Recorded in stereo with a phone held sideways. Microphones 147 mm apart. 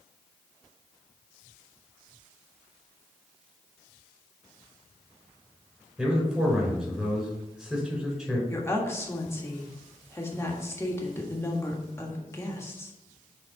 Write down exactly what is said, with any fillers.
They were the forerunners of those Sisters of Charity. Your Excellency has not stated the number of guests.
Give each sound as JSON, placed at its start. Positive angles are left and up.
{"t": 6.0, "sound": "a man speaking", "side_deg": -5, "distance_m": 4.5}
{"t": 8.5, "sound": "a woman speaking", "side_deg": 20, "distance_m": 1.7}